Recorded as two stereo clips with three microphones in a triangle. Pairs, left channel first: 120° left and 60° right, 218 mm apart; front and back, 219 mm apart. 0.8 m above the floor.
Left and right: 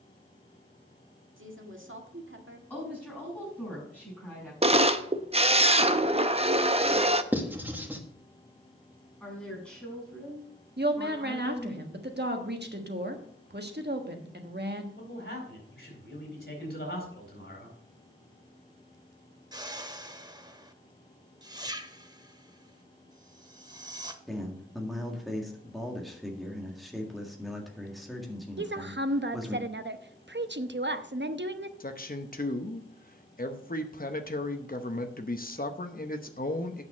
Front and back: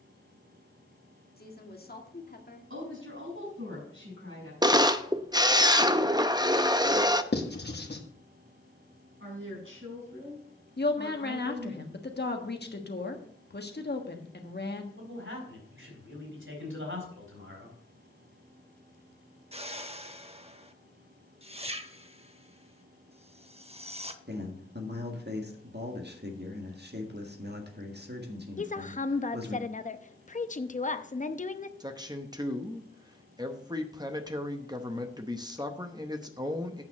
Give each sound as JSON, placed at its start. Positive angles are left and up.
{"t": 1.4, "sound": "a woman speaking", "azimuth_deg": -45, "distance_m": 1.7}
{"t": 2.7, "sound": "a woman speaking", "azimuth_deg": -155, "distance_m": 6.5}
{"t": 4.6, "sound": "a camera shutter", "azimuth_deg": -110, "distance_m": 0.5}
{"t": 7.3, "sound": "writing", "azimuth_deg": 20, "distance_m": 1.2}
{"t": 9.2, "sound": "a woman speaking", "azimuth_deg": -155, "distance_m": 6.0}
{"t": 10.8, "sound": "a woman speaking", "azimuth_deg": -30, "distance_m": 1.4}
{"t": 15.0, "sound": "a man speaking", "azimuth_deg": 160, "distance_m": 4.5}
{"t": 19.5, "sound": "a whoosh", "azimuth_deg": -125, "distance_m": 0.7}
{"t": 24.3, "sound": "a man speaking", "azimuth_deg": -150, "distance_m": 1.8}
{"t": 28.6, "sound": "a woman speaking", "azimuth_deg": -50, "distance_m": 0.7}
{"t": 31.8, "sound": "a man speaking", "azimuth_deg": 120, "distance_m": 0.8}